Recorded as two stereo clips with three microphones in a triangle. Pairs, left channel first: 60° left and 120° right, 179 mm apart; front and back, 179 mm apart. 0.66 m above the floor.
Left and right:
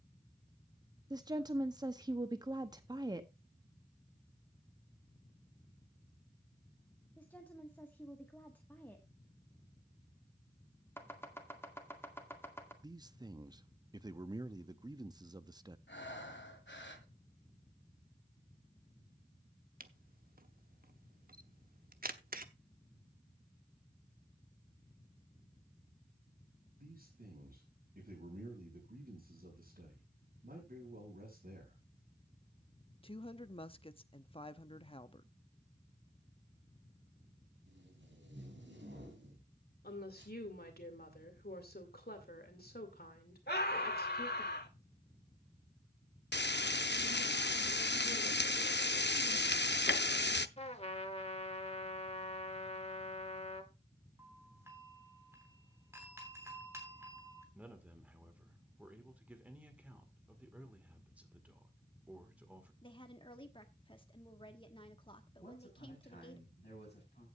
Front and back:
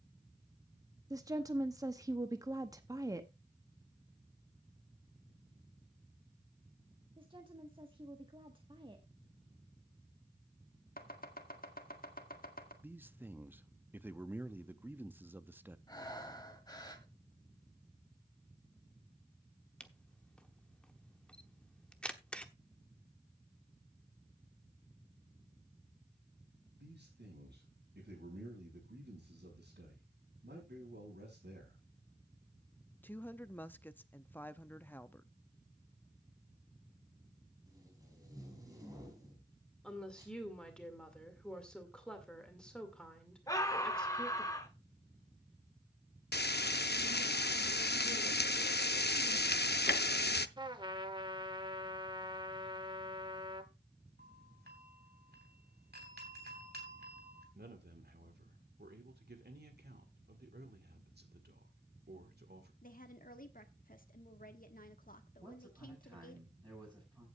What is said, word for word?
This gentleman says he will be glad to buy it. This gentleman says he will be glad to buy it. These things, if they were merely the grievances of the step... These things, if they were merely the grievances of the study, might very well rest there. Two hundred muskets and five hundred halberd. Unless you, my dear mother, who are so clever and so kind, will execute the... None of them, however, were able to give any account of the early habits of the dog, or to offer... They had an early breakfast and were ready at nine o'clock, but Once when they came to the gate... there was a funk...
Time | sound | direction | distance
1.1 | a woman speaking | 145° right | 0.7 m
7.2 | a woman speaking | 135° left | 1.3 m
11.0 | chopping | 15° right | 1.9 m
12.8 | a man speaking | 120° right | 0.6 m
15.9 | breathing | 70° left | 1.6 m
19.8 | a camera shutter | 85° right | 0.9 m
26.8 | a man speaking | 155° right | 4.5 m
33.0 | a woman speaking | 70° left | 0.6 m
37.7 | tape being pulled | 110° right | 3.5 m
39.8 | a woman speaking | 85° left | 2.5 m
43.5 | a scream | 70° left | 2 m
46.3 | frying | 35° left | 0.6 m
50.6 | a trumpet | 115° left | 1.3 m
54.2 | a doorbell | 165° left | 3 m
57.5 | a man speaking | 160° left | 1.7 m
62.8 | a woman speaking | 5° left | 1.4 m
65.4 | a man speaking | 115° left | 7.5 m